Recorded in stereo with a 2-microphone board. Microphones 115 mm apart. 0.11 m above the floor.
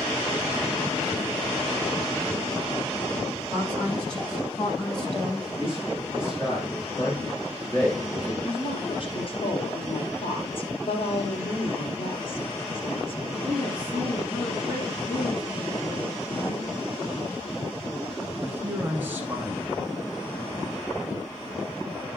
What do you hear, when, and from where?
3.5 s a woman speaking: 5° left (ahead or behind), 5.5 m
5.6 s a man speaking: 5° right (ahead or behind), 5 m
8.4 s a woman speaking: 55° left (ahead or behind), 2 m
13.4 s a woman speaking: 10° right (ahead or behind), 4.5 m
18.4 s a man speaking: 15° right (ahead or behind), 1.1 m